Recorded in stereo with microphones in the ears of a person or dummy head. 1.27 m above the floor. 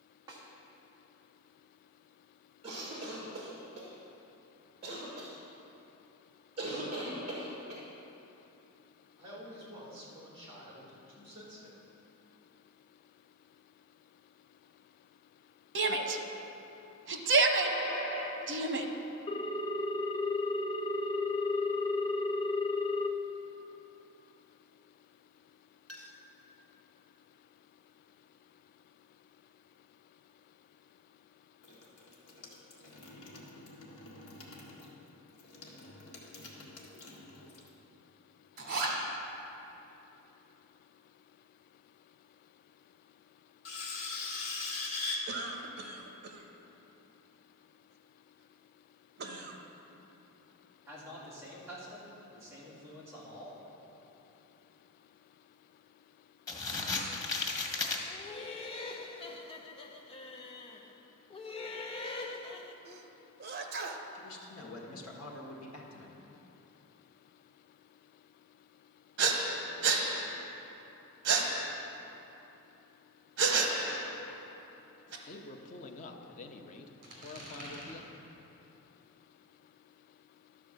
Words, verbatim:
Damn it! Damn it! Damn it! Has not the same custom, the same influence on all? I wish to know whether Mister Auger would be back tonight. They were pulling up, at any rate, horrifying idea.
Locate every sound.
0.3 s a snare drum: 20° right (ahead or behind), 1.6 m
2.6 s a cough: 30° right (ahead or behind), 1.6 m
9.2 s a man speaking: 25° right (ahead or behind), 3 m
15.8 s a shout: 60° right (ahead or behind), 0.9 m
19.3 s a ringtone: 25° left (ahead or behind), 0.5 m
25.9 s a clink: 5° left (ahead or behind), 1.2 m
31.6 s dripping: 75° left (ahead or behind), 1.8 m
38.6 s a zipper: 50° right (ahead or behind), 1.7 m
43.6 s cutlery clinking: 75° left (ahead or behind), 1.6 m
45.3 s a cough: 50° right (ahead or behind), 1.1 m
50.9 s a man speaking: 10° right (ahead or behind), 2.5 m
56.5 s a crack: 20° left (ahead or behind), 1.3 m
58.1 s laughter: 30° left (ahead or behind), 0.8 m
62.9 s a sneeze: 50° right (ahead or behind), 0.8 m
64.2 s a man speaking: 80° left, 1.7 m
69.2 s breathing: 60° right (ahead or behind), 1.1 m
75.3 s a man speaking: 35° left (ahead or behind), 0.8 m
77.0 s a squeak: 45° right (ahead or behind), 2.5 m